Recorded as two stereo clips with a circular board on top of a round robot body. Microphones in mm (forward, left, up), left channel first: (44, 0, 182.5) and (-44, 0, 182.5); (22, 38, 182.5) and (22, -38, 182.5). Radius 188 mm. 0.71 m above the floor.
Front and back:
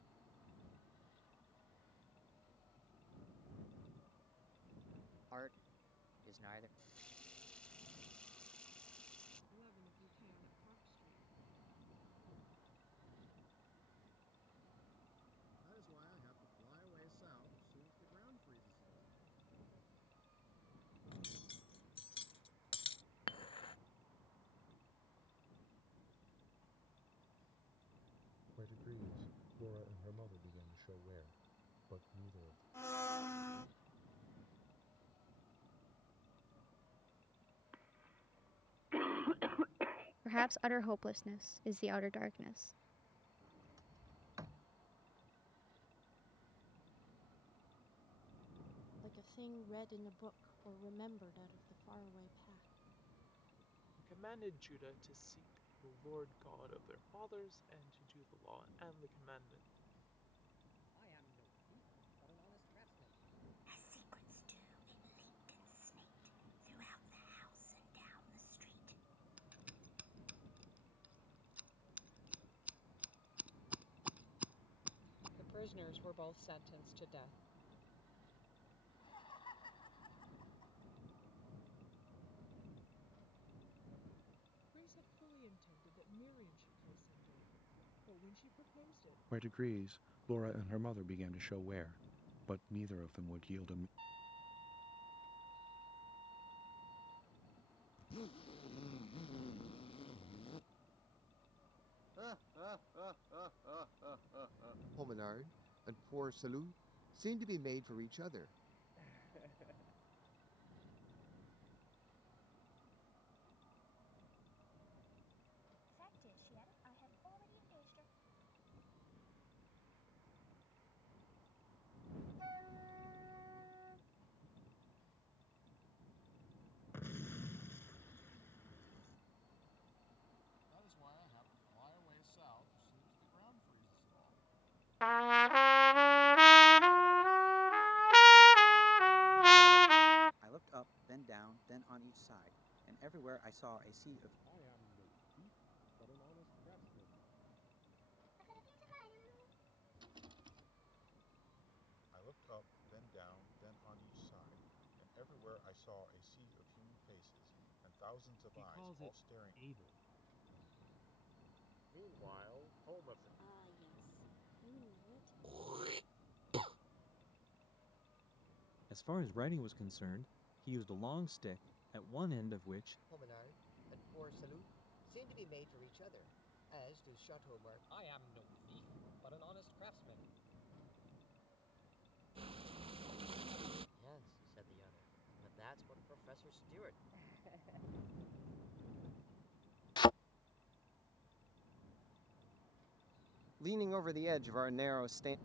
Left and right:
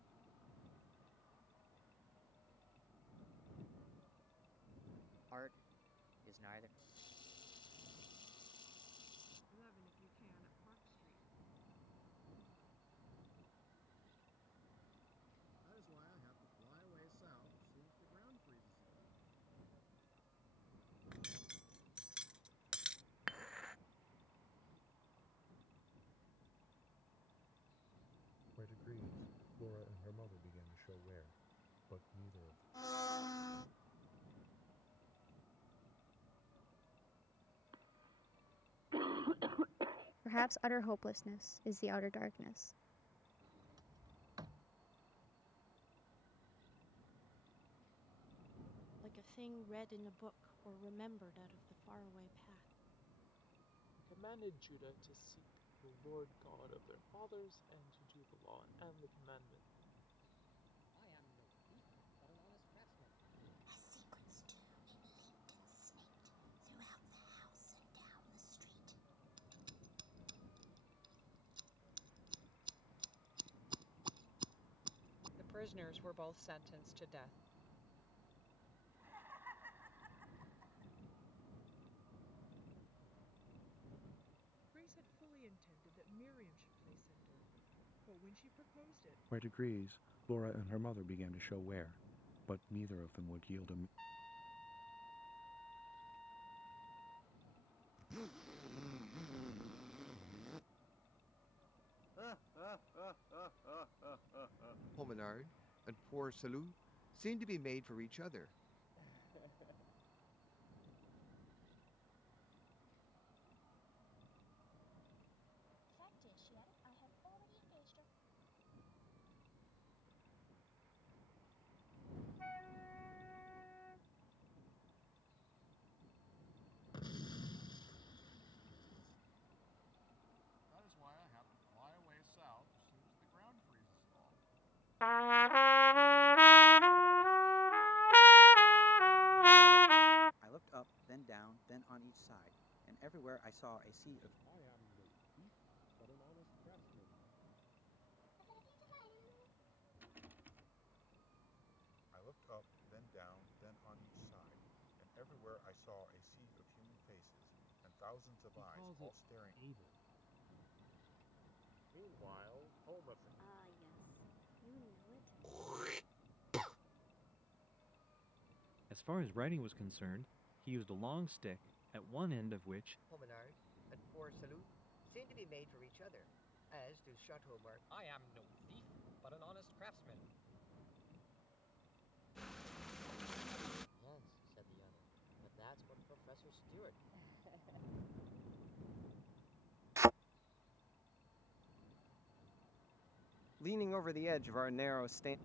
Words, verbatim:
Art is neither. eleven if you can at Park Street. That is why I have to fly away south as soon as the ground freezes again. By degrees, Laura and her mother began to show wear, but neither of them. Perhaps utter hopelessness is the outer darkness. Like a thing read in a book or remembered out of the faraway past. He commanded Judah to seek the Lord God of their fathers and to do the law and the commandment. I am no thief, but an honest craftsman. As secrets do, it leaked and snaked throughout the house and down the street. The prisoners were both sentenced to death. Grace had fully intended that Miriam should play Cendrillon, but when she proposed it... By degrees, Laura and her mother began to show wear, but neither of them would yield a... Pomenard and poor Salou seemed to be made for each other. Fact is, she added, I have already engaged her. That is why I have to fly away south as soon as the ground freezes thaw. I looked up, then down, then on each side, and everywhere I saw a sea of... I am no thief, but an honest craftsman. I looked up, then down, then on each side, and everywhere I saw a sea of human faces, and thousands of he eyes all staring. Able. Meanwhile, home of the... Ah, yes. You know it. As far as writing was concerned, he used a long stick, at one end of which... Pomenard and poor Salou seemed to be made for each other, as do Chateaumarque. I am no thief, but an honest craftsman. Yes, said the other, but that's what Professor Stewart... Leaning over the edge of our narrow stand...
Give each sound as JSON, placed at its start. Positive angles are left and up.
{"t": 5.3, "sound": "a man speaking", "azimuth_deg": -135}
{"t": 6.8, "sound": "a running tap", "azimuth_deg": 80}
{"t": 9.5, "sound": "a woman speaking", "azimuth_deg": 165}
{"t": 15.6, "sound": "a man speaking", "azimuth_deg": -135}
{"t": 21.1, "sound": "cutlery clinking", "azimuth_deg": -10}
{"t": 23.3, "sound": "dishes clattering", "azimuth_deg": -5}
{"t": 28.6, "sound": "a man speaking", "azimuth_deg": 145}
{"t": 32.7, "sound": "a blender", "azimuth_deg": 55}
{"t": 37.7, "sound": "a cough", "azimuth_deg": -110}
{"t": 40.2, "sound": "a woman speaking", "azimuth_deg": 110}
{"t": 43.4, "sound": "a sliding door", "azimuth_deg": -125}
{"t": 49.0, "sound": "a woman speaking", "azimuth_deg": 15}
{"t": 54.0, "sound": "a woman speaking", "azimuth_deg": 85}
{"t": 61.0, "sound": "a man speaking", "azimuth_deg": 60}
{"t": 63.7, "sound": "whispering", "azimuth_deg": -115}
{"t": 69.4, "sound": "scissors", "azimuth_deg": -105}
{"t": 75.4, "sound": "a woman speaking", "azimuth_deg": -5}
{"t": 78.9, "sound": "laughter", "azimuth_deg": -25}
{"t": 84.7, "sound": "a woman speaking", "azimuth_deg": -15}
{"t": 89.3, "sound": "a man speaking", "azimuth_deg": 110}
{"t": 94.0, "sound": "a trumpet", "azimuth_deg": 175}
{"t": 98.0, "sound": "a zipper", "azimuth_deg": -5}
{"t": 102.2, "sound": "laughter", "azimuth_deg": 140}
{"t": 105.0, "sound": "a man speaking", "azimuth_deg": 165}
{"t": 109.0, "sound": "laughter", "azimuth_deg": 65}
{"t": 115.9, "sound": "a woman speaking", "azimuth_deg": 65}
{"t": 122.4, "sound": "a flute", "azimuth_deg": 160}
{"t": 126.9, "sound": "an explosion", "azimuth_deg": 65}
{"t": 130.7, "sound": "a man speaking", "azimuth_deg": -15}
{"t": 135.0, "sound": "a trumpet", "azimuth_deg": 80}
{"t": 140.4, "sound": "a man speaking", "azimuth_deg": 135}
{"t": 144.4, "sound": "a man speaking", "azimuth_deg": 50}
{"t": 148.4, "sound": "singing", "azimuth_deg": 100}
{"t": 149.9, "sound": "a rattle", "azimuth_deg": -155}
{"t": 152.1, "sound": "a man speaking", "azimuth_deg": 35}
{"t": 158.5, "sound": "a man speaking", "azimuth_deg": -90}
{"t": 161.9, "sound": "a man speaking", "azimuth_deg": -135}
{"t": 163.4, "sound": "a woman speaking", "azimuth_deg": 20}
{"t": 165.4, "sound": "throat clearing", "azimuth_deg": -175}
{"t": 168.9, "sound": "a man speaking", "azimuth_deg": -20}
{"t": 173.1, "sound": "a man speaking", "azimuth_deg": 20}
{"t": 177.9, "sound": "a man speaking", "azimuth_deg": 10}
{"t": 182.3, "sound": "breathing", "azimuth_deg": 175}
{"t": 184.0, "sound": "a man speaking", "azimuth_deg": 95}
{"t": 187.1, "sound": "laughter", "azimuth_deg": -125}
{"t": 190.0, "sound": "a thud", "azimuth_deg": -35}
{"t": 193.6, "sound": "a man speaking", "azimuth_deg": 140}